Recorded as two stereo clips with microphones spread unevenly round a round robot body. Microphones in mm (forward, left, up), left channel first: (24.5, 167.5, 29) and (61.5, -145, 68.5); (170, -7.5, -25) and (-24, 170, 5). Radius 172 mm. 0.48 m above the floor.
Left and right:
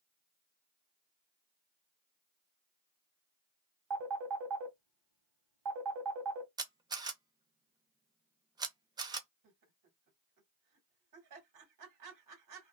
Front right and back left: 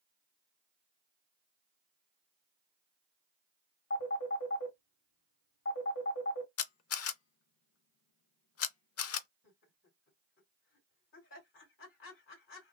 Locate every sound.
3.9 s a phone ringing: 95° right, 1.4 m
6.6 s a camera shutter: 5° right, 0.5 m
9.4 s laughter: 80° right, 1.8 m